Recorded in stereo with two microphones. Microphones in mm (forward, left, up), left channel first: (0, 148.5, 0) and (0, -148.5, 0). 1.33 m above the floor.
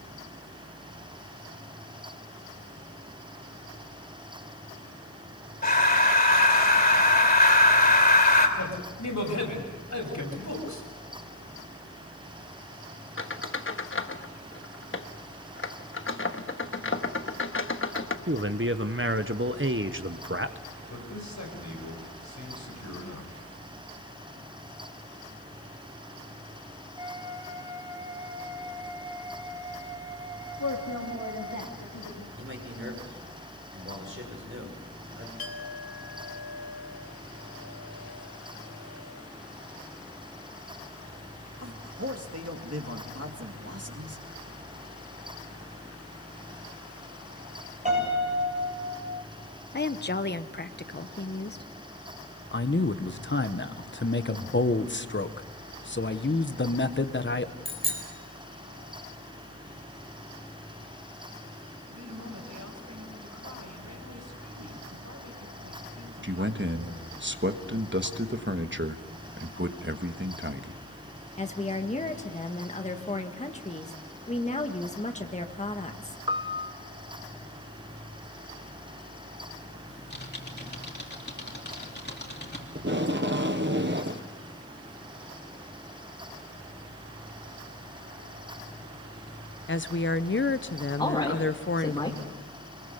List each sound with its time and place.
5.6 s breathing: 30° left (ahead or behind), 3 m
8.6 s a man speaking: 75° left (ahead or behind), 7 m
13.2 s a squeak: 40° left (ahead or behind), 1.1 m
18.3 s a man speaking: 40° right (ahead or behind), 0.8 m
20.9 s a man speaking: 65° left (ahead or behind), 5.5 m
27.0 s a flute: 15° right (ahead or behind), 1.6 m
30.6 s a woman speaking: 80° left, 2.5 m
32.4 s a man speaking: 40° right (ahead or behind), 5.5 m
35.4 s a clink: 45° right (ahead or behind), 2.5 m
41.6 s a man speaking: 55° right (ahead or behind), 2.5 m
47.9 s a piano: 25° right (ahead or behind), 8 m
49.7 s a woman speaking: 35° left (ahead or behind), 0.8 m
52.5 s a man speaking: 40° left (ahead or behind), 1.1 m
57.6 s a bicycle bell: 20° right (ahead or behind), 4.5 m
61.9 s a woman speaking: 60° right (ahead or behind), 5.5 m
66.2 s a man speaking: 40° right (ahead or behind), 1.3 m
71.4 s a woman speaking: 25° left (ahead or behind), 1.3 m
76.3 s a piano: 15° right (ahead or behind), 0.7 m
79.9 s typing on a keyboard: 35° left (ahead or behind), 3 m
82.8 s tape being pulled: 35° right (ahead or behind), 1.0 m
89.7 s a woman speaking: 40° left (ahead or behind), 0.7 m
91.0 s a woman speaking: 20° left (ahead or behind), 2.5 m